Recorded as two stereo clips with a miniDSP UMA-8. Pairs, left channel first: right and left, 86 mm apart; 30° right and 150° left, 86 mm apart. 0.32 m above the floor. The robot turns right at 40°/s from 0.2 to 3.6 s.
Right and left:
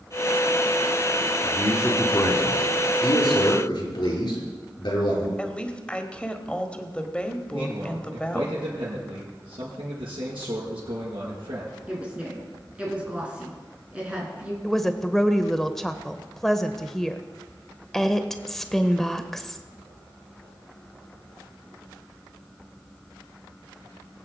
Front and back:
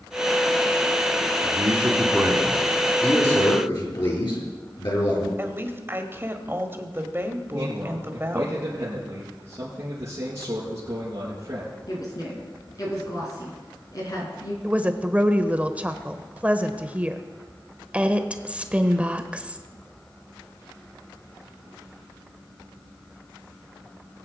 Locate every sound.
1.4 s a man speaking: 160° right, 2.5 m; by 2.7 s 110° right, 2.5 m
3.0 s a man speaking: 80° right, 6 m; by 5.3 s 55° right, 6 m
5.4 s a woman speaking: 160° right, 1.3 m
7.5 s a man speaking: 90° left, 6 m
11.9 s a woman speaking: 15° left, 3.5 m
14.6 s a woman speaking: 170° right, 0.9 m
17.9 s a woman speaking: 170° right, 1.0 m